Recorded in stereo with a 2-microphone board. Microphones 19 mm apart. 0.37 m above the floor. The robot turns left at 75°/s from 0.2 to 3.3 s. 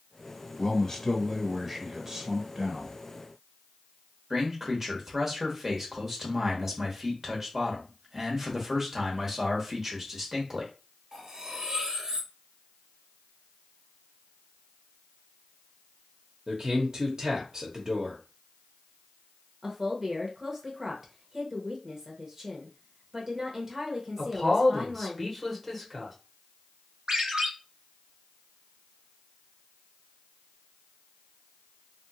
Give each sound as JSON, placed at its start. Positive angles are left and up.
{"t": 0.6, "sound": "a man speaking", "azimuth_deg": 65, "distance_m": 1.2}
{"t": 4.3, "sound": "a man speaking", "side_deg": -25, "distance_m": 1.2}
{"t": 11.1, "sound": "cutlery clinking", "side_deg": -40, "distance_m": 0.9}
{"t": 16.5, "sound": "a man speaking", "side_deg": -30, "distance_m": 0.9}
{"t": 19.6, "sound": "a woman speaking", "side_deg": -20, "distance_m": 0.8}
{"t": 24.2, "sound": "a man speaking", "side_deg": 0, "distance_m": 1.2}
{"t": 27.1, "sound": "a ringtone", "side_deg": -70, "distance_m": 1.1}